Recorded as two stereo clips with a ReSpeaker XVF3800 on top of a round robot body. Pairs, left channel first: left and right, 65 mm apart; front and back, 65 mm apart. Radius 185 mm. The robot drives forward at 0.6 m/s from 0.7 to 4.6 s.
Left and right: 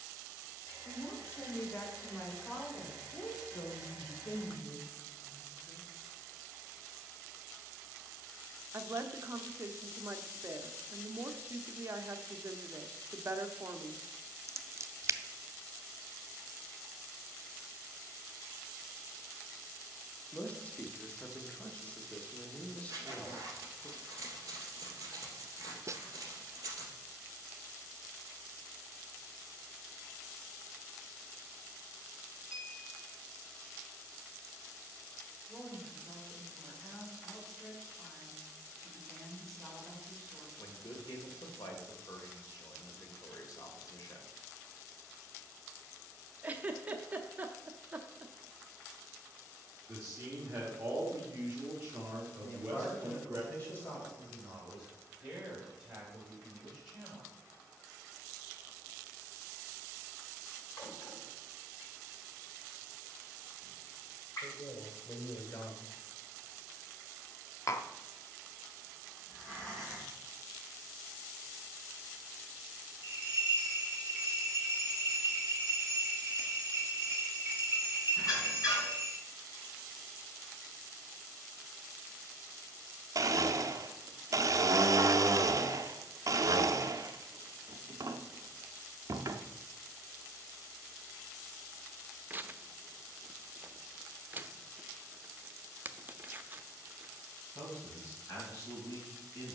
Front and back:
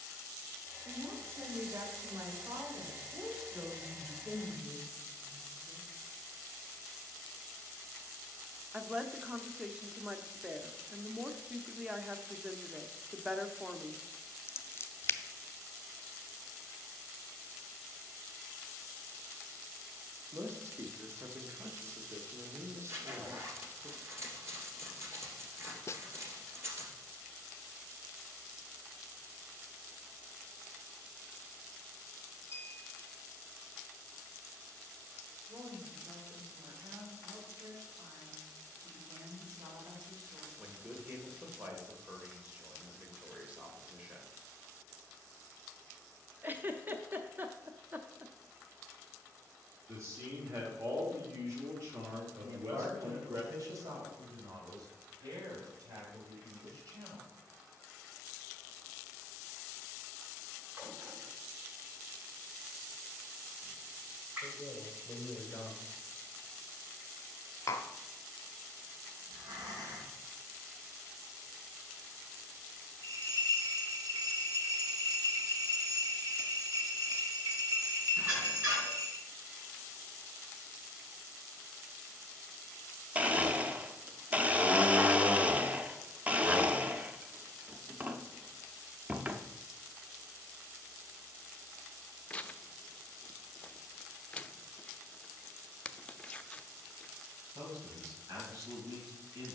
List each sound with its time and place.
0.8 s a woman speaking: 125° left, 1.8 m; by 3.0 s 150° left, 2.5 m
3.1 s a woman speaking: 90° left, 1.8 m; by 5.9 s 120° left, 2.0 m
8.7 s a woman speaking: 110° right, 0.9 m
14.5 s scissors: 50° right, 0.8 m
20.3 s a man speaking: 150° left, 1.1 m
22.9 s a zipper: 135° right, 2 m
25.9 s a snare drum: 50° right, 0.5 m
32.5 s a clink: 45° left, 1.3 m
35.5 s a woman speaking: 170° left, 2.5 m
40.6 s a man speaking: 110° left, 2 m
46.4 s a giggle: 140° right, 1.1 m
49.9 s a man speaking: 155° right, 1.7 m
52.4 s a man speaking: 150° left, 3.5 m
54.2 s a man speaking: 170° right, 3.5 m
60.8 s a crack: 120° left, 3.5 m
64.4 s a man speaking: 60° left, 2 m
67.7 s tapping: 45° left, 0.7 m
69.2 s breathing: 170° left, 3 m
73.0 s a bell: 150° right, 1.0 m
78.2 s a squeak: 120° left, 4 m
83.2 s a blender: 115° right, 0.8 m
92.3 s tearing paper: 55° right, 0.8 m
97.5 s a man speaking: 135° left, 3 m